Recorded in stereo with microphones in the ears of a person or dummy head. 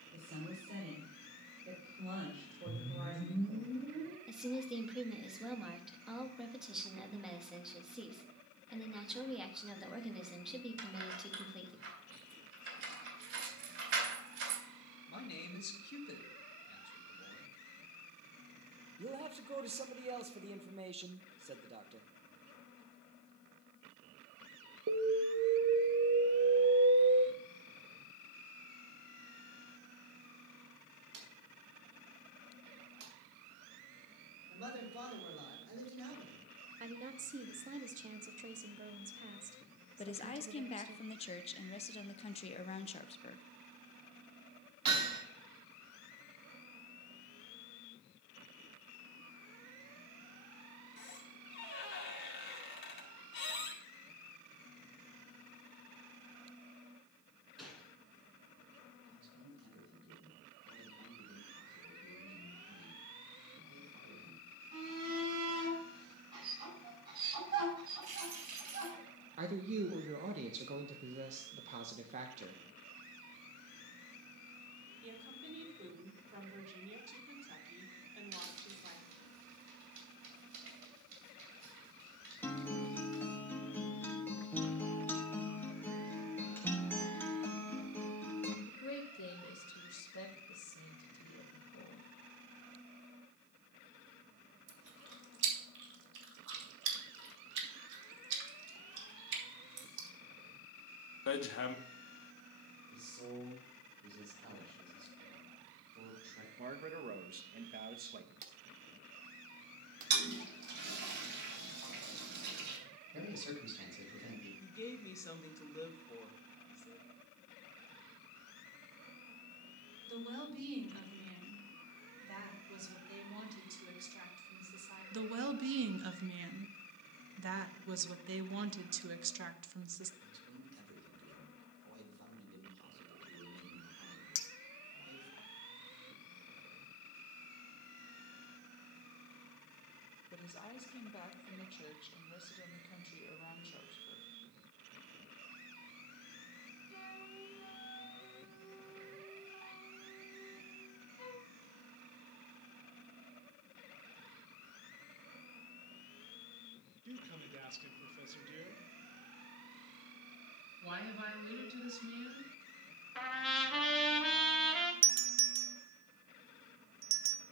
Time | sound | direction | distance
0.1 | a woman speaking | 45° right (ahead or behind) | 3.5 m
2.6 | a whoosh | 35° right (ahead or behind) | 3 m
4.3 | a woman speaking | 5° right (ahead or behind) | 1.8 m
10.8 | keys jangling | 70° right (ahead or behind) | 3.5 m
15.1 | a man speaking | 55° left (ahead or behind) | 2 m
19.0 | a man speaking | 25° right (ahead or behind) | 0.8 m
24.9 | an alarm | 65° right (ahead or behind) | 0.9 m
31.1 | a drawer | 60° right (ahead or behind) | 3.5 m
34.5 | a man speaking | 70° right (ahead or behind) | 4 m
36.8 | a woman speaking | 35° right (ahead or behind) | 0.9 m
40.0 | a woman speaking | 30° left (ahead or behind) | 0.6 m
44.9 | hammering | 35° right (ahead or behind) | 6 m
51.0 | a squeak | 55° left (ahead or behind) | 2.0 m
57.6 | a gunshot | centre (ahead or behind) | 2 m
59.1 | a man speaking | 60° right (ahead or behind) | 5.5 m
64.7 | a shout | 25° right (ahead or behind) | 5.5 m
68.0 | keys jangling | 40° right (ahead or behind) | 6 m
69.4 | a man speaking | 40° right (ahead or behind) | 0.9 m
75.0 | a woman speaking | 40° right (ahead or behind) | 3 m
78.3 | a crack | 70° right (ahead or behind) | 4.5 m
82.4 | a guitar | 15° left (ahead or behind) | 1.0 m
88.7 | a woman speaking | 75° left (ahead or behind) | 1.5 m
94.7 | chewing | 65° right (ahead or behind) | 3 m
101.3 | hammering | 60° left (ahead or behind) | 1.0 m
102.9 | a man speaking | 55° right (ahead or behind) | 3.5 m
106.6 | a man speaking | 45° right (ahead or behind) | 1.1 m
108.4 | a drawer | 40° right (ahead or behind) | 1.1 m
110.1 | a toilet flushing | 60° right (ahead or behind) | 3 m
113.1 | a man speaking | 45° right (ahead or behind) | 5 m
114.6 | a woman speaking | 10° left (ahead or behind) | 1.4 m
120.1 | a woman speaking | 50° right (ahead or behind) | 4 m
125.1 | a woman speaking | 65° right (ahead or behind) | 1.0 m
130.2 | a man speaking | 60° right (ahead or behind) | 3 m
134.3 | a clink | 80° left | 0.9 m
140.3 | a woman speaking | 30° left (ahead or behind) | 1.1 m
146.9 | a flute | 60° right (ahead or behind) | 5 m
151.2 | a flute | 25° left (ahead or behind) | 0.6 m
157.1 | a man speaking | 45° right (ahead or behind) | 1.4 m
160.8 | a woman speaking | 60° right (ahead or behind) | 6.5 m
163.2 | a trumpet | centre (ahead or behind) | 1.9 m
165.0 | a doorbell | 45° right (ahead or behind) | 0.8 m